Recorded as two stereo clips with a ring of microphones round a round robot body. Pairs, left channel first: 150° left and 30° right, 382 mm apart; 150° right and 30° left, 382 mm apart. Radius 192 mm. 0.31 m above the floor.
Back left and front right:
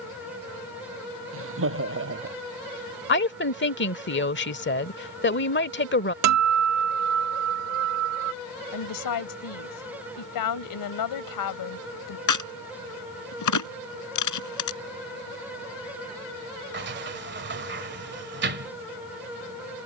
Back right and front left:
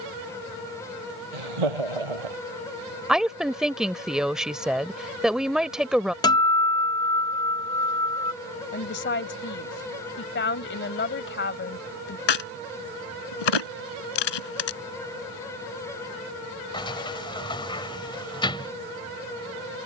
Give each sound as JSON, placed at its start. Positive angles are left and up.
{"t": 1.3, "sound": "laughter", "azimuth_deg": 30}
{"t": 3.1, "sound": "a woman speaking", "azimuth_deg": 115}
{"t": 6.2, "sound": "a guitar", "azimuth_deg": -70}
{"t": 8.7, "sound": "a woman speaking", "azimuth_deg": 155}
{"t": 12.3, "sound": "a crack", "azimuth_deg": -165}
{"t": 16.7, "sound": "a sliding door", "azimuth_deg": -80}